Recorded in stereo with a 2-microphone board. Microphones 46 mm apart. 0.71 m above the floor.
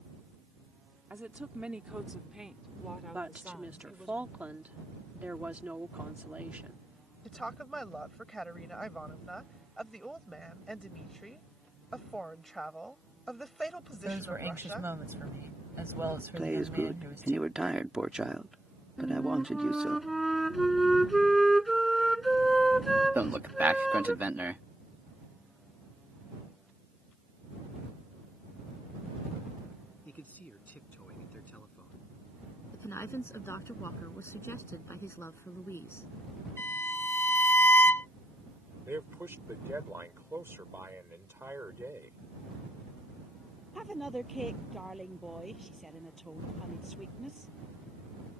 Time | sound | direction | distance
1.1 | a woman speaking | 40° right (ahead or behind) | ?
3.1 | a woman speaking | 40° right (ahead or behind) | ?
7.2 | a woman speaking | 10° left (ahead or behind) | ?
14.1 | a woman speaking | 70° right (ahead or behind) | ?
16.4 | a man speaking | 20° right (ahead or behind) | ?
19.0 | a flute | centre (ahead or behind) | ?
23.1 | a man speaking | 45° right (ahead or behind) | ?
30.1 | a man speaking | 40° left (ahead or behind) | ?
32.7 | a woman speaking | 85° left | ?
36.6 | a violin | 60° left (ahead or behind) | ?
38.9 | a man speaking | 65° right (ahead or behind) | ?
43.8 | a woman speaking | 10° right (ahead or behind) | ?